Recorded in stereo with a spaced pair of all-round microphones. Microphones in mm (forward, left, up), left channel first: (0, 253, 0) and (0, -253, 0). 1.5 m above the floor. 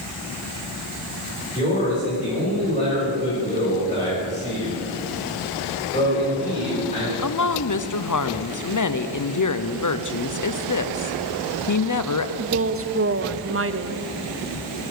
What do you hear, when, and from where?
1.5 s a man speaking: 15° left (ahead or behind), 5.5 m
7.2 s a woman speaking: 40° left (ahead or behind), 0.6 m
12.4 s a woman speaking: 30° right (ahead or behind), 0.5 m